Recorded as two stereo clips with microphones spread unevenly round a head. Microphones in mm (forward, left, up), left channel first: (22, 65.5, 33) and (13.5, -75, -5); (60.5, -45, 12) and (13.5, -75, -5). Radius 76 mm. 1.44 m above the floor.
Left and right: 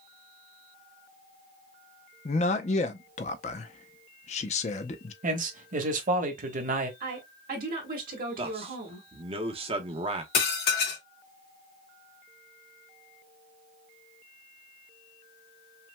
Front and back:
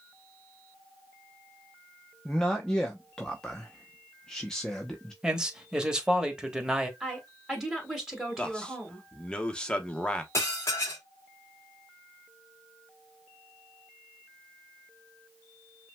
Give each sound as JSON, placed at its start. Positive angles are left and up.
{"t": 2.2, "sound": "a man speaking", "azimuth_deg": 100, "distance_m": 0.6}
{"t": 5.2, "sound": "a man speaking", "azimuth_deg": -75, "distance_m": 1.1}
{"t": 7.0, "sound": "a woman speaking", "azimuth_deg": -65, "distance_m": 2.0}
{"t": 8.4, "sound": "a man speaking", "azimuth_deg": -40, "distance_m": 1.0}
{"t": 10.3, "sound": "dishes clattering", "azimuth_deg": 95, "distance_m": 1.9}